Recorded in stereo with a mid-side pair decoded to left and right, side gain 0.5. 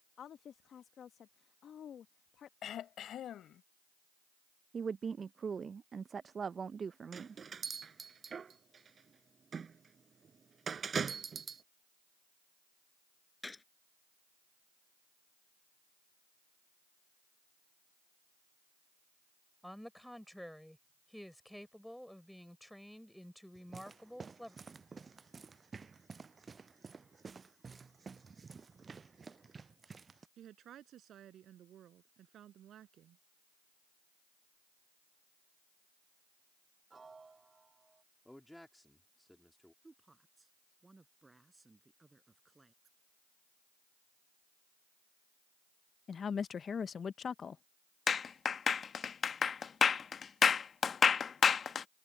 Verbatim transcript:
All the fifth class girls said, oh, part... He would beat me cruelly, and such love won't do for me. On the contrary, he is capable of being trained into remarkable cleverness. She had tried society and the world, and found them lacking. Oh, Jackson, said Mister Two pots, one of brass and the other of clay. And how Mister Harrison would chuckle.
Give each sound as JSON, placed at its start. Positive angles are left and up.
{"t": 0.2, "sound": "a woman speaking", "azimuth_deg": 55}
{"t": 2.6, "sound": "throat clearing", "azimuth_deg": 60}
{"t": 4.7, "sound": "a woman speaking", "azimuth_deg": -35}
{"t": 7.1, "sound": "a bell", "azimuth_deg": -35}
{"t": 13.4, "sound": "a gunshot", "azimuth_deg": 15}
{"t": 19.6, "sound": "a woman speaking", "azimuth_deg": 0}
{"t": 23.6, "sound": "footsteps", "azimuth_deg": -30}
{"t": 30.4, "sound": "a woman speaking", "azimuth_deg": -60}
{"t": 36.9, "sound": "a piano", "azimuth_deg": -25}
{"t": 38.2, "sound": "a man speaking", "azimuth_deg": 5}
{"t": 39.8, "sound": "a woman speaking", "azimuth_deg": -15}
{"t": 42.8, "sound": "a squeak", "azimuth_deg": -50}
{"t": 46.1, "sound": "a woman speaking", "azimuth_deg": 40}
{"t": 48.1, "sound": "a clap", "azimuth_deg": 40}